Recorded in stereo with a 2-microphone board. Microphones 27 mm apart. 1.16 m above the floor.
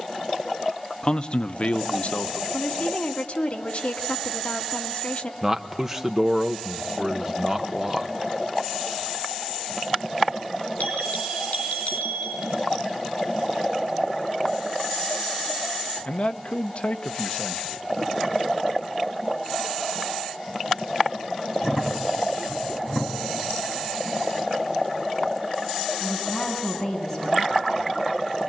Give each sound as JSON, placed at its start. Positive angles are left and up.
{"t": 1.0, "sound": "a man speaking", "side_deg": 30, "distance_m": 0.6}
{"t": 2.5, "sound": "a woman speaking", "side_deg": 50, "distance_m": 1.9}
{"t": 5.4, "sound": "a man speaking", "side_deg": -20, "distance_m": 1.2}
{"t": 10.8, "sound": "a bell", "side_deg": 60, "distance_m": 7.5}
{"t": 16.1, "sound": "a man speaking", "side_deg": 50, "distance_m": 1.0}
{"t": 21.6, "sound": "a crack", "side_deg": -5, "distance_m": 4.0}
{"t": 26.0, "sound": "a woman speaking", "side_deg": 15, "distance_m": 7.0}